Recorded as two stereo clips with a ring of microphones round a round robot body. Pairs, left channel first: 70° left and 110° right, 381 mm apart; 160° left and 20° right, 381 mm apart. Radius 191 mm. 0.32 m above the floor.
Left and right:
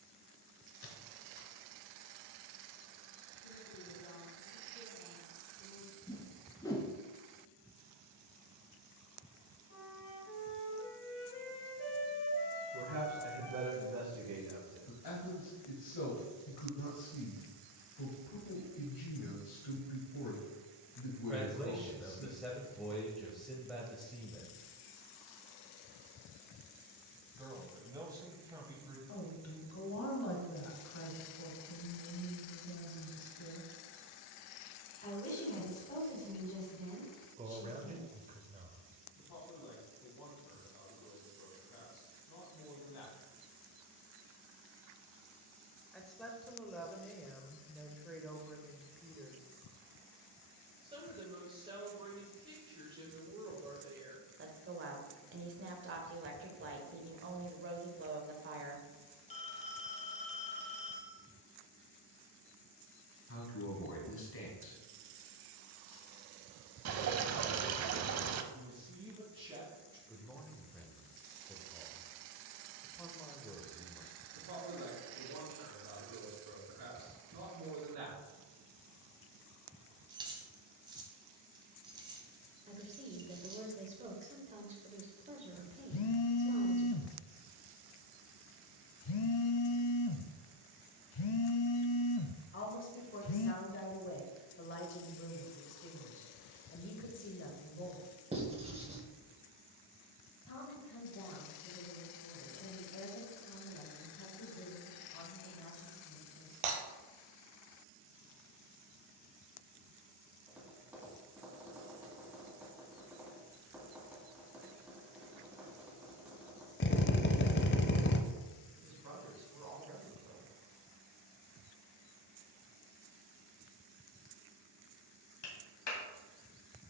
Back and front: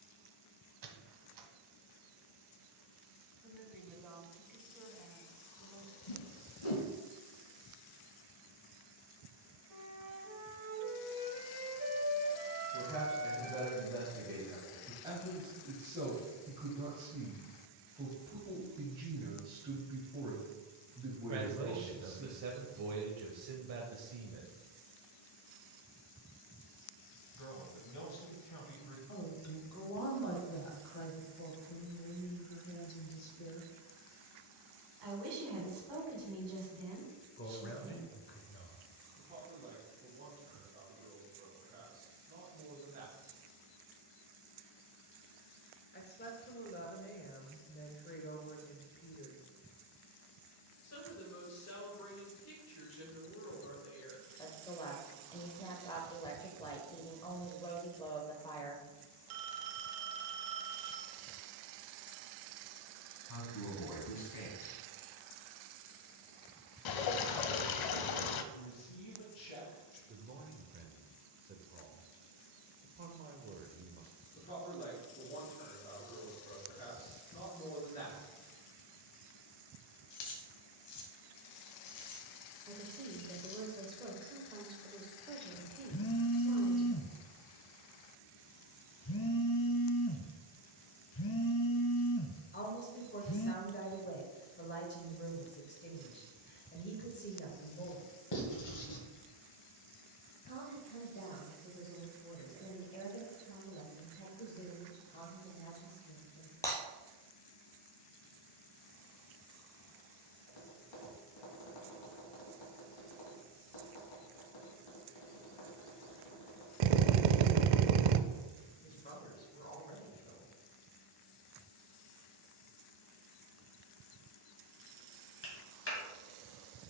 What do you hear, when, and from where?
0.8 s a squeak: 15° left, 1.4 m
3.4 s a woman speaking: 65° left, 2.5 m
6.1 s a whoosh: 150° left, 1.2 m
9.7 s a flute: 20° left, 2.5 m
12.7 s a man speaking: 115° right, 3.5 m
14.9 s a man speaking: 55° left, 1.9 m
21.3 s a man speaking: 20° right, 1.2 m
27.4 s a man speaking: 170° left, 2 m
29.1 s a woman speaking: 115° left, 2 m
35.0 s a woman speaking: straight ahead, 2.5 m
37.4 s a man speaking: 170° right, 1.0 m
39.2 s a man speaking: 45° left, 2.5 m
45.9 s a woman speaking: 155° left, 1.0 m
50.8 s a woman speaking: 175° left, 1.6 m
54.4 s a woman speaking: 135° right, 1.3 m
59.3 s a phone ringing: 5° right, 1.0 m
63.3 s a man speaking: 120° left, 2.5 m
66.8 s dripping: 165° right, 0.6 m
68.5 s a man speaking: 170° left, 2 m
70.1 s a man speaking: 15° right, 0.9 m
74.3 s a man speaking: 135° right, 3.5 m
80.1 s keys jangling: 170° left, 1.3 m
82.7 s a woman speaking: 75° right, 1.5 m
85.9 s a phone buzzing: 100° left, 0.6 m
92.5 s a woman speaking: 110° left, 1.6 m
98.3 s writing: 175° left, 2.0 m
100.4 s a woman speaking: 100° left, 1.9 m
106.6 s breaking glass: 120° right, 1.8 m
110.5 s tapping: 160° left, 2 m
116.8 s a drill: 5° left, 0.6 m
118.8 s a woman speaking: 135° right, 3 m
125.4 s a clap: 105° left, 2.5 m